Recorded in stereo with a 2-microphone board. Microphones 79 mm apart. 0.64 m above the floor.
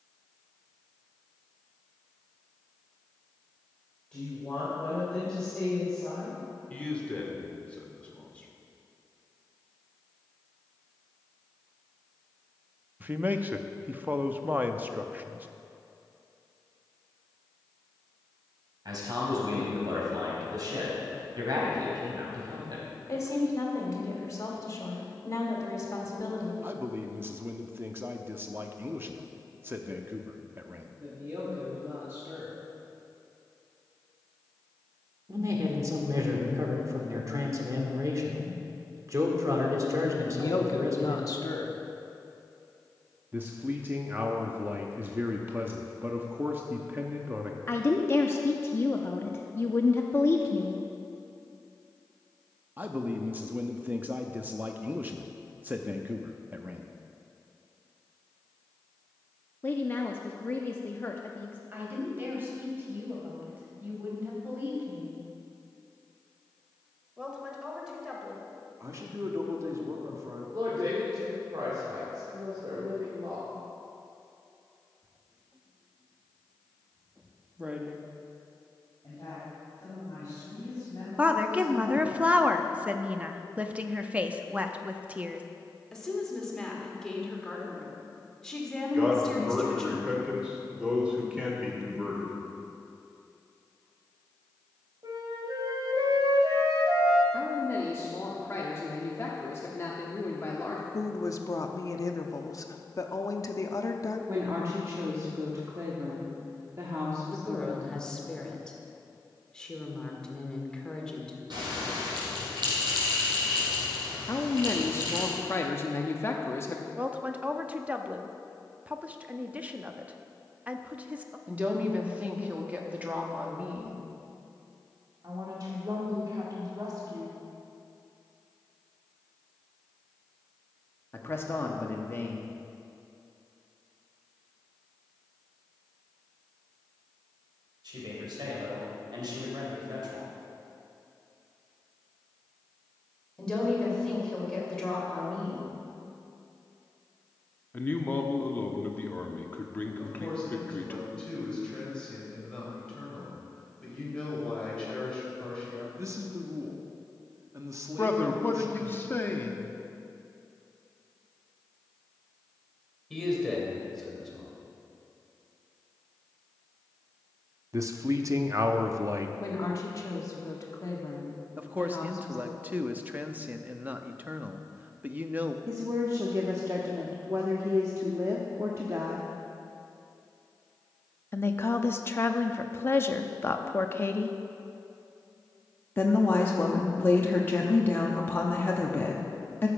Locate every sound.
4.1 s a woman speaking: 10° left (ahead or behind), 3 m
6.7 s a man speaking: 20° left (ahead or behind), 1.9 m
13.0 s a man speaking: 25° right (ahead or behind), 0.5 m
18.9 s a man speaking: 60° right (ahead or behind), 3 m
23.1 s a woman speaking: 45° left (ahead or behind), 1.8 m
26.6 s a man speaking: 30° right (ahead or behind), 0.8 m
31.0 s a man speaking: 30° right (ahead or behind), 1.6 m
35.3 s a man speaking: 45° right (ahead or behind), 1.6 m
40.2 s a man speaking: 55° left (ahead or behind), 1.1 m
43.3 s a man speaking: 25° right (ahead or behind), 0.7 m
47.7 s a woman speaking: 35° left (ahead or behind), 0.7 m
52.8 s a man speaking: 25° right (ahead or behind), 0.5 m
59.6 s a woman speaking: 30° left (ahead or behind), 0.6 m
61.7 s a woman speaking: 30° right (ahead or behind), 3 m
67.2 s a woman speaking: 10° right (ahead or behind), 2 m
68.8 s a man speaking: 40° right (ahead or behind), 1.4 m
70.5 s a woman speaking: 60° right (ahead or behind), 1.7 m
75.0 s writing: 15° right (ahead or behind), 0.8 m
79.0 s a woman speaking: 45° left (ahead or behind), 4 m
81.2 s a woman speaking: 20° right (ahead or behind), 0.6 m
85.9 s a woman speaking: 5° left (ahead or behind), 2 m
88.9 s a man speaking: 15° right (ahead or behind), 2 m
95.0 s a flute: 65° right (ahead or behind), 1.5 m
97.3 s a man speaking: 35° left (ahead or behind), 1.0 m
100.9 s a woman speaking: 45° left (ahead or behind), 0.8 m
104.3 s a woman speaking: 45° right (ahead or behind), 1.2 m
107.3 s a woman speaking: 10° left (ahead or behind), 1.5 m
111.5 s a bell: 85° right, 4 m
114.3 s a man speaking: 35° left (ahead or behind), 0.7 m
117.0 s a woman speaking: 20° right (ahead or behind), 0.6 m
121.5 s a woman speaking: 20° right (ahead or behind), 1.2 m
125.2 s a woman speaking: 55° right (ahead or behind), 1.8 m
131.1 s a man speaking: 30° left (ahead or behind), 1.1 m
137.8 s a man speaking: 75° right (ahead or behind), 3 m
143.4 s a woman speaking: 10° left (ahead or behind), 3 m
147.7 s a man speaking: 25° left (ahead or behind), 0.9 m
150.0 s a man speaking: 15° left (ahead or behind), 3.5 m
156.0 s a man speaking: 40° right (ahead or behind), 0.9 m
158.0 s a man speaking: 30° left (ahead or behind), 0.9 m
163.1 s a man speaking: centre (ahead or behind), 2.5 m
167.7 s a man speaking: 45° right (ahead or behind), 0.7 m
169.4 s a woman speaking: 50° left (ahead or behind), 1.5 m
171.6 s a man speaking: 25° right (ahead or behind), 0.5 m
175.7 s a woman speaking: 40° right (ahead or behind), 0.8 m
181.3 s a woman speaking: 30° left (ahead or behind), 0.6 m
186.0 s a woman speaking: 25° left (ahead or behind), 0.8 m